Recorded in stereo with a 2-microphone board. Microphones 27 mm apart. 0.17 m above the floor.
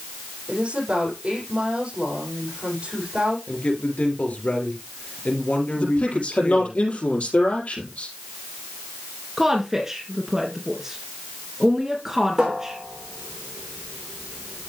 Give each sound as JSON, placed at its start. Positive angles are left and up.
{"t": 0.5, "sound": "a woman speaking", "side_deg": -40, "distance_m": 8.0}
{"t": 3.5, "sound": "a man speaking", "side_deg": 65, "distance_m": 3.5}
{"t": 5.8, "sound": "a man speaking", "side_deg": 60, "distance_m": 5.0}
{"t": 9.4, "sound": "a woman speaking", "side_deg": -10, "distance_m": 1.8}
{"t": 12.4, "sound": "a cupboard door", "side_deg": -25, "distance_m": 5.0}